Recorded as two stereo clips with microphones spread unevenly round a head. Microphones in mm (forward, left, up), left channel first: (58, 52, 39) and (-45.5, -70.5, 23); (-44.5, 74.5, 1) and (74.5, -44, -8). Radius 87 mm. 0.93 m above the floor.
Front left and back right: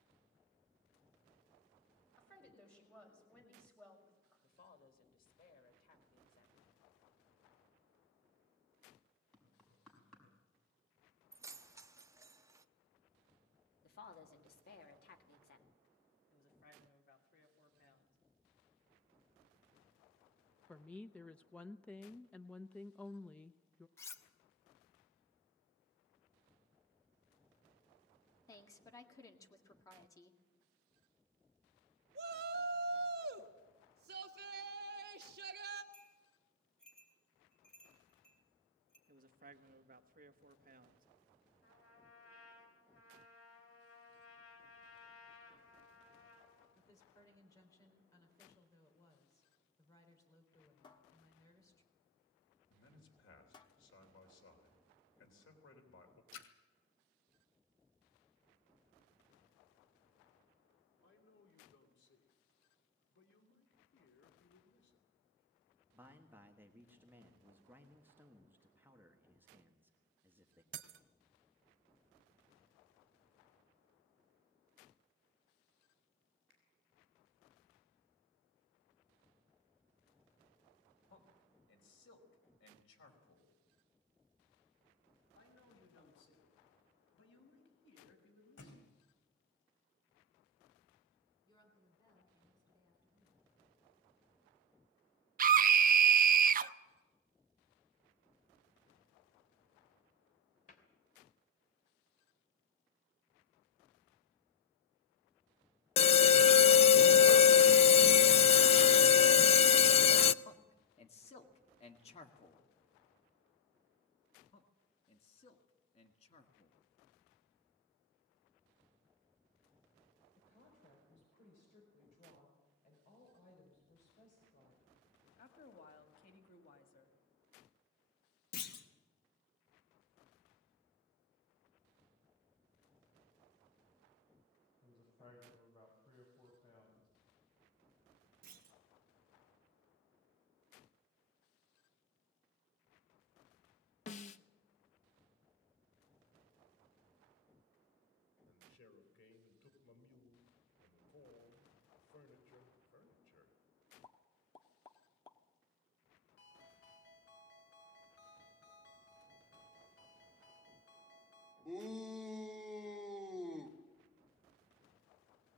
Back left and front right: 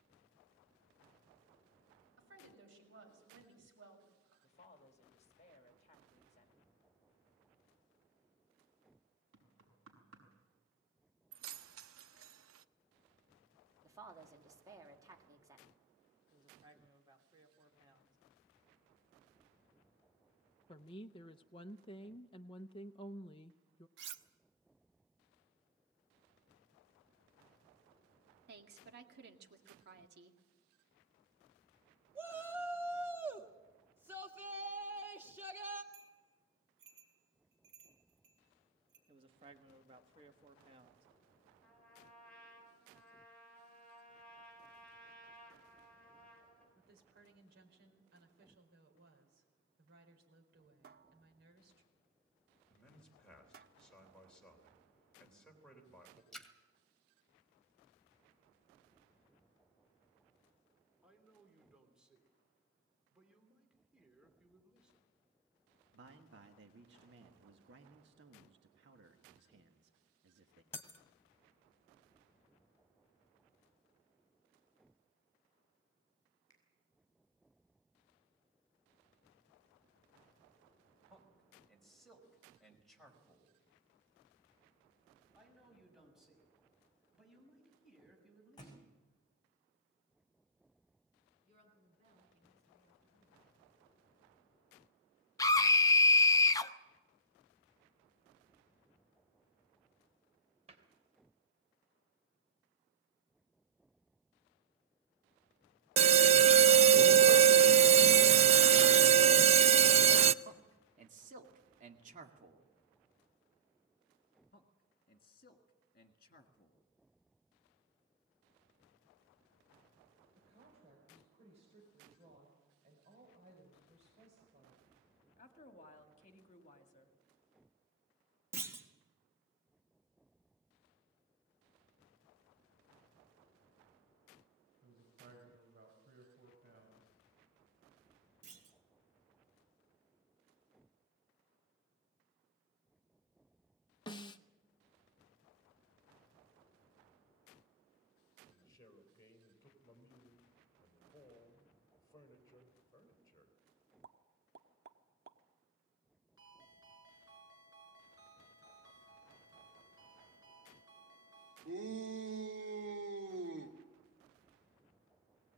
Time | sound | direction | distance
2.2 | a woman speaking | 35° right | 6 m
4.4 | a woman speaking | 85° left | 2 m
9.3 | knocking | 35° right | 5.5 m
11.3 | keys jangling | 55° right | 0.7 m
13.8 | a woman speaking | 25° left | 2 m
16.3 | a man speaking | 20° left | 3.5 m
20.7 | a woman speaking | 135° left | 0.5 m
24.0 | cutlery clinking | 25° right | 1.1 m
28.5 | a woman speaking | 20° right | 2.0 m
32.1 | a shout | 125° right | 1.5 m
35.9 | a bell | 35° right | 4.5 m
39.1 | a man speaking | 105° right | 1.3 m
41.6 | a trumpet | 50° left | 7.5 m
46.8 | a woman speaking | 20° right | 4.5 m
50.8 | a cupboard door | 15° right | 1.1 m
52.7 | a man speaking | 50° left | 3 m
56.3 | a splash | 50° left | 2 m
61.0 | a man speaking | 40° left | 3 m
65.9 | a man speaking | 55° right | 1.4 m
70.7 | breaking glass | 150° right | 1.3 m
76.5 | a finger snap | 65° left | 6 m
81.1 | a man speaking | 45° left | 4.5 m
85.3 | a man speaking | 45° left | 6.5 m
88.6 | a thud | 70° left | 5 m
91.5 | a woman speaking | 15° right | 8 m
95.4 | a scream | 155° right | 0.7 m
100.7 | a cupboard door | 10° left | 3 m
106.0 | an alarm | straight ahead | 0.6 m
110.4 | a man speaking | 5° right | 2 m
114.5 | a man speaking | 100° left | 2.0 m
120.3 | a woman speaking | 5° left | 5 m
125.4 | a woman speaking | 90° left | 2 m
128.5 | a clunk | 30° left | 1.7 m
134.8 | a man speaking | 10° right | 6 m
138.4 | a clunk | 95° right | 2.5 m
144.1 | a snare drum | 80° left | 0.9 m
148.5 | a man speaking | 65° left | 3.5 m
154.0 | a pop | 15° right | 1.0 m
156.4 | a ringtone | 20° left | 5 m
161.7 | a shout | 40° right | 2.5 m